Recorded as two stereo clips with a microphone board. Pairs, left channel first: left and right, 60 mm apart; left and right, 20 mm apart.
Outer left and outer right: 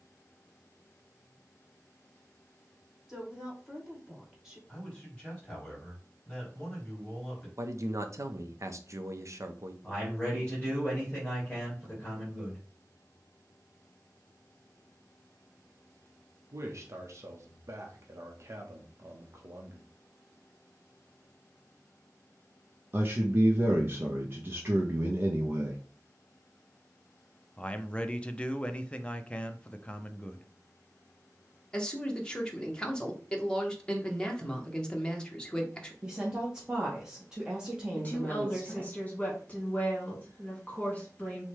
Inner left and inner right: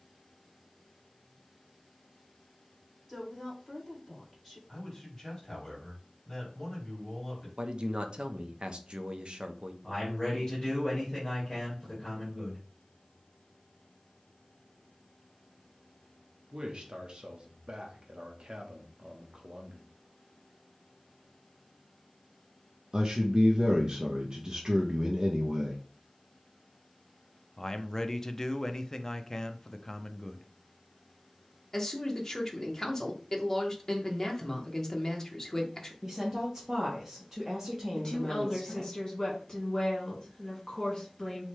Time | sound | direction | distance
3.1 | a woman speaking | 5° right (ahead or behind) | 2 m
4.7 | a man speaking | 10° left (ahead or behind) | 3 m
7.6 | a man speaking | 55° right (ahead or behind) | 0.6 m
9.8 | a man speaking | 15° left (ahead or behind) | 1.8 m
16.5 | a man speaking | 50° right (ahead or behind) | 0.8 m
22.9 | a man speaking | 35° right (ahead or behind) | 0.5 m
27.6 | a man speaking | 20° left (ahead or behind) | 0.5 m
31.7 | a man speaking | 15° left (ahead or behind) | 1.0 m
36.0 | a woman speaking | 10° right (ahead or behind) | 0.8 m
38.0 | a woman speaking | 25° left (ahead or behind) | 1.9 m